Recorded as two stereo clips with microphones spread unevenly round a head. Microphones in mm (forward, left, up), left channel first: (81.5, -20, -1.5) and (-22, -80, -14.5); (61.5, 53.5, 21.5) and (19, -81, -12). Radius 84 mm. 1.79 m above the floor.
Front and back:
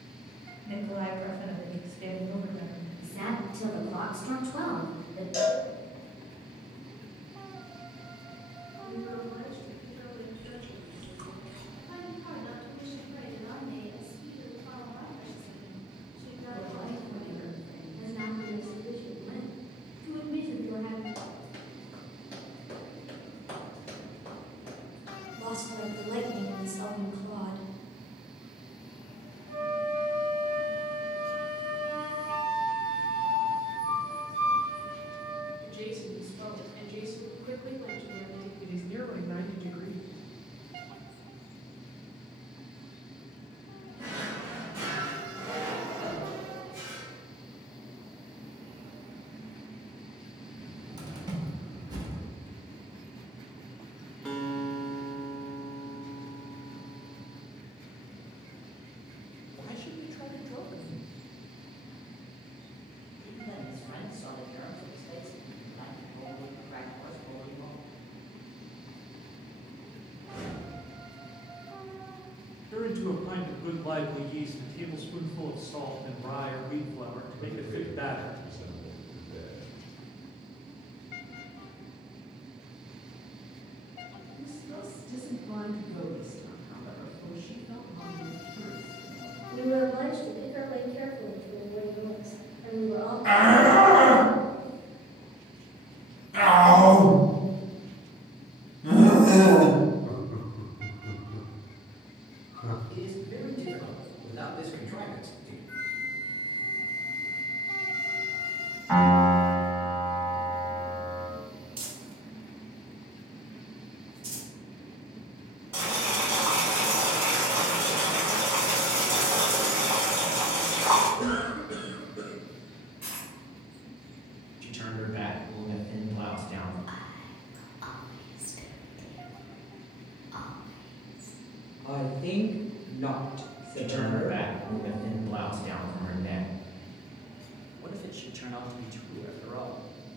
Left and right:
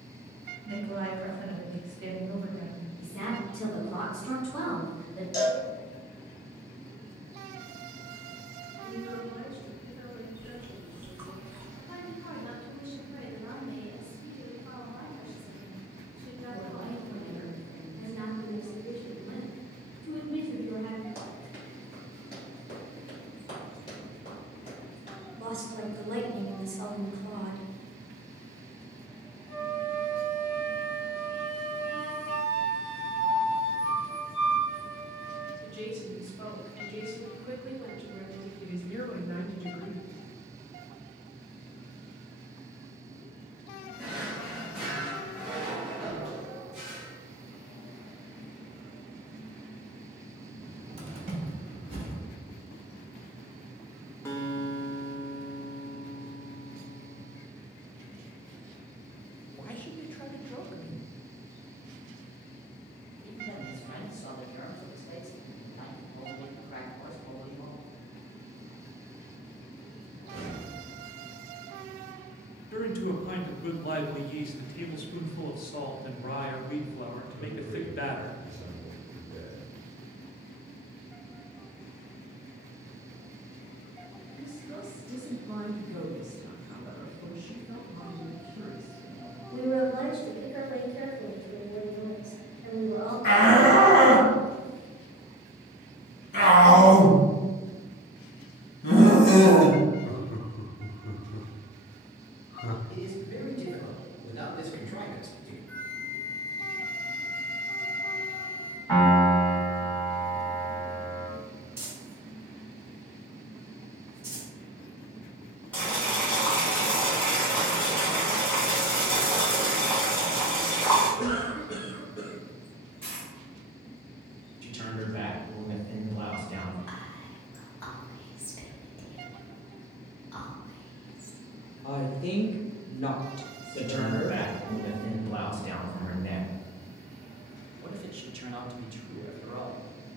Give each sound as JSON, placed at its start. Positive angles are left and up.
{"t": 0.7, "sound": "a woman speaking", "azimuth_deg": -135, "distance_m": 1.0}
{"t": 3.0, "sound": "a woman speaking", "azimuth_deg": 160, "distance_m": 1.4}
{"t": 5.3, "sound": "a cowbell", "azimuth_deg": 65, "distance_m": 2.0}
{"t": 8.8, "sound": "a woman speaking", "azimuth_deg": -175, "distance_m": 1.7}
{"t": 10.3, "sound": "chewing", "azimuth_deg": 170, "distance_m": 0.5}
{"t": 11.8, "sound": "a woman speaking", "azimuth_deg": 165, "distance_m": 0.9}
{"t": 16.5, "sound": "a woman speaking", "azimuth_deg": 135, "distance_m": 1.9}
{"t": 21.1, "sound": "running footsteps", "azimuth_deg": 170, "distance_m": 2.0}
{"t": 25.4, "sound": "a woman speaking", "azimuth_deg": -150, "distance_m": 1.1}
{"t": 29.5, "sound": "a flute", "azimuth_deg": 140, "distance_m": 1.8}
{"t": 35.6, "sound": "a woman speaking", "azimuth_deg": 160, "distance_m": 1.3}
{"t": 38.6, "sound": "a woman speaking", "azimuth_deg": 110, "distance_m": 1.7}
{"t": 44.0, "sound": "a drawer", "azimuth_deg": 145, "distance_m": 1.1}
{"t": 50.6, "sound": "a cupboard door", "azimuth_deg": -140, "distance_m": 1.1}
{"t": 54.2, "sound": "a guitar", "azimuth_deg": 100, "distance_m": 0.5}
{"t": 59.4, "sound": "a man speaking", "azimuth_deg": 25, "distance_m": 0.6}
{"t": 63.2, "sound": "a man speaking", "azimuth_deg": 60, "distance_m": 1.1}
{"t": 70.1, "sound": "a whoosh", "azimuth_deg": 125, "distance_m": 1.6}
{"t": 72.7, "sound": "a man speaking", "azimuth_deg": 100, "distance_m": 0.7}
{"t": 77.4, "sound": "a man speaking", "azimuth_deg": -165, "distance_m": 1.7}
{"t": 84.3, "sound": "a woman speaking", "azimuth_deg": -145, "distance_m": 1.5}
{"t": 89.5, "sound": "a woman speaking", "azimuth_deg": 175, "distance_m": 1.4}
{"t": 93.2, "sound": "a shout", "azimuth_deg": 85, "distance_m": 1.9}
{"t": 100.0, "sound": "laughter", "azimuth_deg": 65, "distance_m": 0.5}
{"t": 102.9, "sound": "a man speaking", "azimuth_deg": 130, "distance_m": 2.0}
{"t": 105.7, "sound": "a flute", "azimuth_deg": 50, "distance_m": 0.5}
{"t": 108.9, "sound": "a piano", "azimuth_deg": 115, "distance_m": 2.0}
{"t": 111.8, "sound": "crumpling", "azimuth_deg": 170, "distance_m": 0.8}
{"t": 115.7, "sound": "boiling", "azimuth_deg": 135, "distance_m": 0.9}
{"t": 121.2, "sound": "a cough", "azimuth_deg": 140, "distance_m": 1.3}
{"t": 123.0, "sound": "a dropped coin", "azimuth_deg": 130, "distance_m": 1.9}
{"t": 124.6, "sound": "a man speaking", "azimuth_deg": -175, "distance_m": 1.1}
{"t": 126.9, "sound": "whispering", "azimuth_deg": 145, "distance_m": 1.2}
{"t": 131.8, "sound": "a woman speaking", "azimuth_deg": 40, "distance_m": 0.6}
{"t": 133.8, "sound": "a man speaking", "azimuth_deg": 130, "distance_m": 0.9}
{"t": 137.8, "sound": "a man speaking", "azimuth_deg": -120, "distance_m": 0.7}